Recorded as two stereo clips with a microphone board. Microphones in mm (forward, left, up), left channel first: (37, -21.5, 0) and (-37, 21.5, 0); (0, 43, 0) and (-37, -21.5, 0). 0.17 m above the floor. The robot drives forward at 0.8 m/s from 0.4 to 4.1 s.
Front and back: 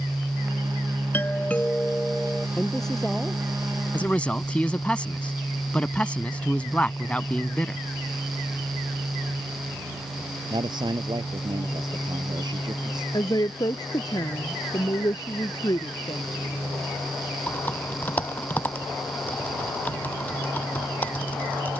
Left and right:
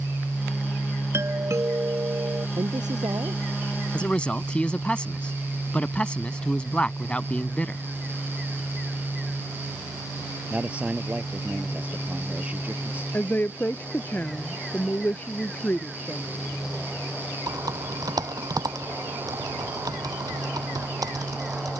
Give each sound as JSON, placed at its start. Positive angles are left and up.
{"t": 1.1, "sound": "a doorbell", "azimuth_deg": -90}
{"t": 2.6, "sound": "a man speaking", "azimuth_deg": -110}
{"t": 3.9, "sound": "a man speaking", "azimuth_deg": 15}
{"t": 10.5, "sound": "a man speaking", "azimuth_deg": 170}
{"t": 13.1, "sound": "a woman speaking", "azimuth_deg": 0}
{"t": 17.5, "sound": "typing on a keyboard", "azimuth_deg": -100}